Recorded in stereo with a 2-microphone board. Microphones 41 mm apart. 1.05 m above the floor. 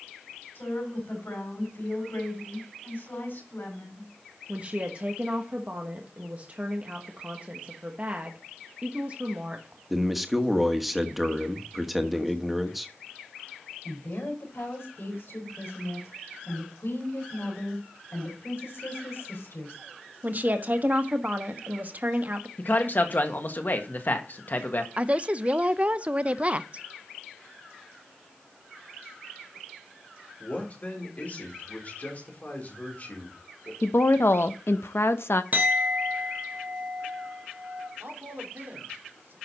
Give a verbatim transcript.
Serve with a brown veal gravy and sliced lemon. When she had taken off her bonnet and was turning out the contents of her bag, Eagles remarked, "Then Miss Gilroy," said Durham, pretending ignorance. "And there at the palace gate stood Percinet, and the queen his mother, and the princesses his sisters." When she had taken off her bonnet and was turning out the... He caught himself drawing almost away from the facts of typography. Are those his real eyebrows, or were they blacked? What then is it which justifies virtue? He bore it all in proud silence.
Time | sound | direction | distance
0.6 | a woman speaking | 55° left (ahead or behind) | 6 m
4.5 | a woman speaking | 35° right (ahead or behind) | 1.2 m
9.9 | a man speaking | centre (ahead or behind) | 1.2 m
13.8 | a woman speaking | 70° left (ahead or behind) | 4.5 m
20.2 | a woman speaking | 45° right (ahead or behind) | 1.2 m
22.6 | a man speaking | 50° left (ahead or behind) | 1.4 m
25.0 | a woman speaking | 30° right (ahead or behind) | 0.5 m
30.4 | a man speaking | 40° left (ahead or behind) | 4 m
33.8 | a woman speaking | 75° left (ahead or behind) | 0.7 m
35.5 | a clink | 45° right (ahead or behind) | 0.8 m
38.0 | a man speaking | 65° right (ahead or behind) | 3 m